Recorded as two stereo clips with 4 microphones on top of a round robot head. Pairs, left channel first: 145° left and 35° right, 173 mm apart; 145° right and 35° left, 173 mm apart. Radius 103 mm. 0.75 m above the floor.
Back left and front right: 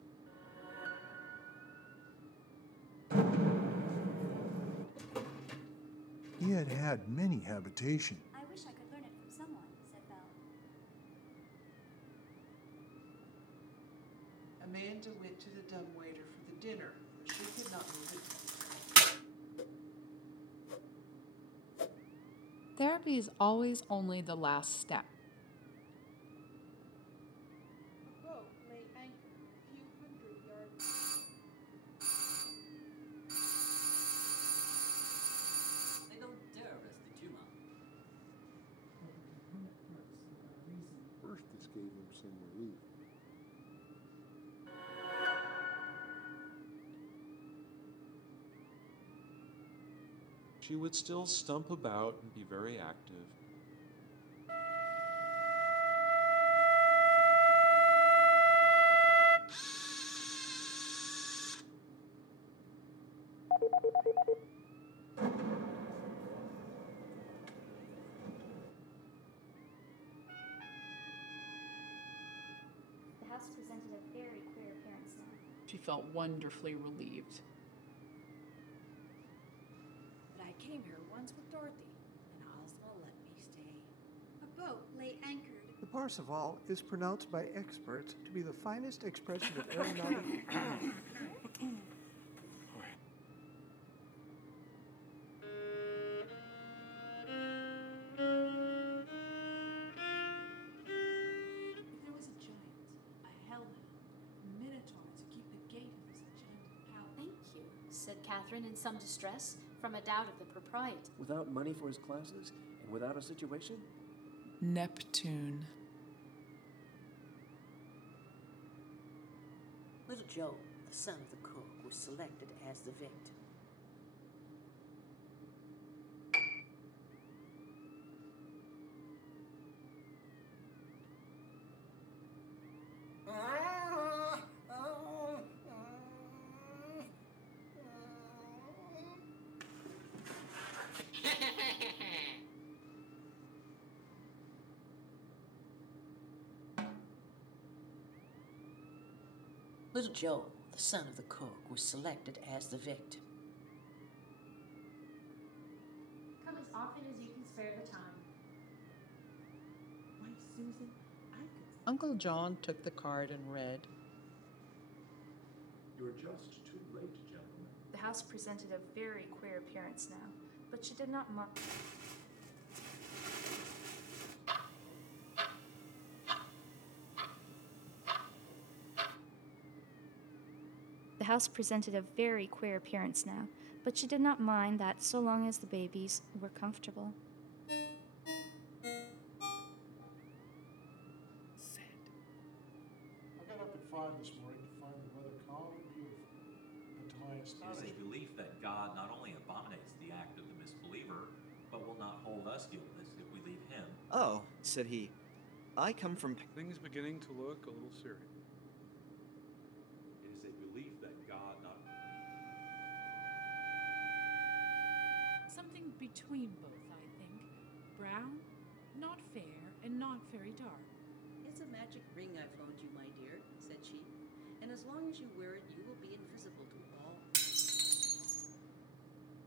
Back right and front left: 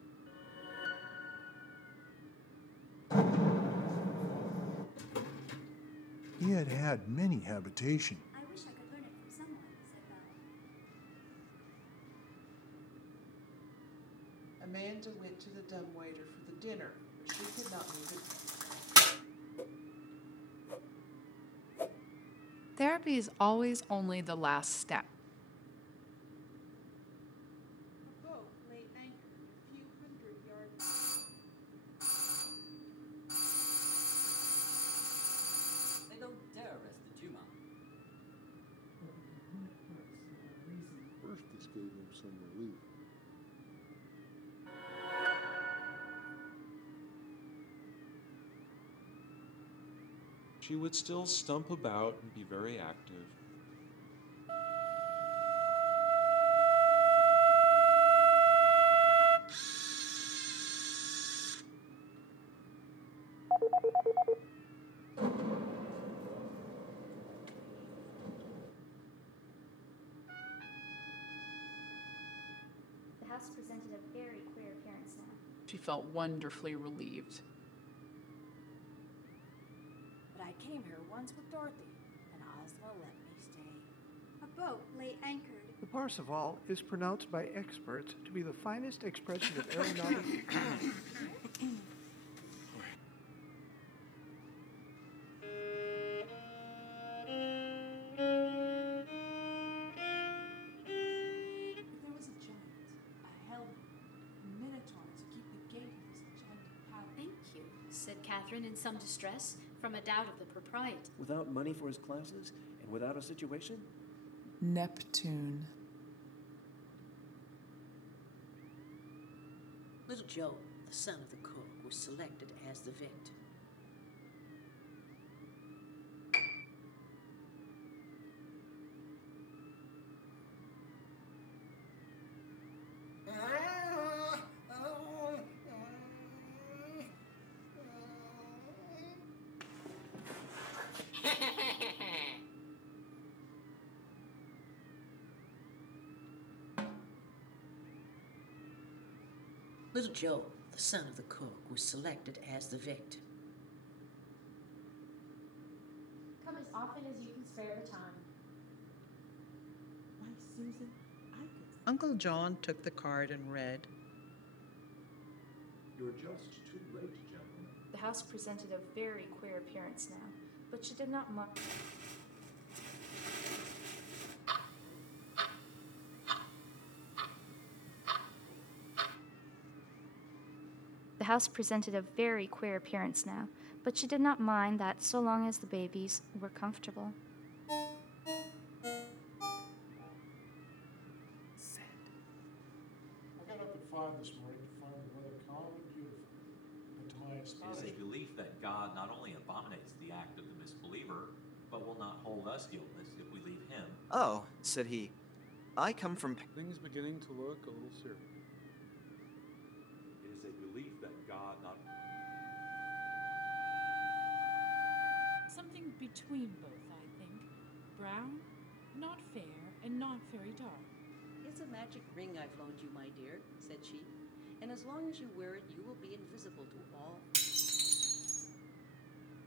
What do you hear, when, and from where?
0.3 s a whoosh: 115° right, 2 m
3.1 s a door slam: 75° right, 3 m
5.0 s a drawer: 125° right, 1.5 m
6.4 s a man speaking: straight behind, 0.5 m
8.3 s a woman speaking: 125° right, 2.5 m
14.6 s a woman speaking: 35° right, 4.5 m
17.3 s frying: 35° right, 7.5 m
19.6 s a whoosh: 135° left, 0.6 m
22.8 s a woman speaking: 120° left, 0.6 m
28.1 s a woman speaking: 130° right, 2.5 m
30.8 s a doorbell: 70° right, 5.5 m
36.1 s a man speaking: 45° right, 5 m
39.0 s a man speaking: 55° right, 9 m
41.2 s a man speaking: 80° left, 1.0 m
44.7 s a whoosh: 60° right, 9 m
50.6 s a man speaking: 90° right, 0.9 m
54.5 s a flute: 20° right, 1.4 m
59.5 s a camera shutter: 55° left, 0.6 m
63.5 s a phone ringing: 105° left, 0.6 m
65.2 s a door slam: 30° right, 3 m
70.3 s a trumpet: 10° left, 1.9 m
73.2 s a woman speaking: 90° right, 4 m
75.7 s a woman speaking: 55° right, 1.3 m
80.3 s a woman speaking: 70° right, 2.5 m
84.4 s a woman speaking: 70° right, 2.5 m
85.8 s a man speaking: 75° right, 0.9 m
89.3 s throat clearing: 135° right, 0.6 m
95.4 s a violin: 165° left, 0.9 m
101.9 s a woman speaking: 35° right, 7 m
107.2 s a woman speaking: 105° right, 2.5 m
111.2 s a man speaking: 95° right, 1.1 m
114.6 s a woman speaking: 60° left, 0.5 m
120.1 s a woman speaking: 140° right, 1.5 m
126.3 s a piano: 125° right, 2 m
133.3 s crying: 115° right, 2 m
139.6 s footsteps: 60° right, 1.9 m; by 141.0 s 35° right, 2.5 m
141.1 s laughter: 65° right, 3 m
146.8 s a snare drum: 45° right, 3.5 m
149.9 s a woman speaking: 25° left, 1.7 m
156.4 s a woman speaking: 35° right, 4.5 m
160.2 s a woman speaking: 15° right, 1.8 m
161.9 s a woman speaking: 155° right, 0.7 m
165.9 s a man speaking: 30° right, 9 m
167.9 s a woman speaking: 25° right, 3 m
171.6 s tearing paper: 5° right, 2.5 m
174.5 s ticking: 15° left, 1.7 m
181.2 s a woman speaking: 45° right, 0.6 m
187.7 s a ringtone: 140° left, 0.9 m
191.6 s whispering: 145° left, 0.9 m
193.4 s a man speaking: 90° right, 7.5 m
197.6 s a man speaking: 75° right, 6 m
204.1 s a man speaking: 55° right, 0.7 m
206.6 s a man speaking: 60° left, 0.7 m
210.2 s a man speaking: 70° right, 1.7 m
211.9 s a flute: 25° right, 3.5 m
215.5 s a woman speaking: 10° right, 1.1 m
221.4 s a woman speaking: 50° right, 1.7 m
227.3 s dishes clattering: 20° right, 2.5 m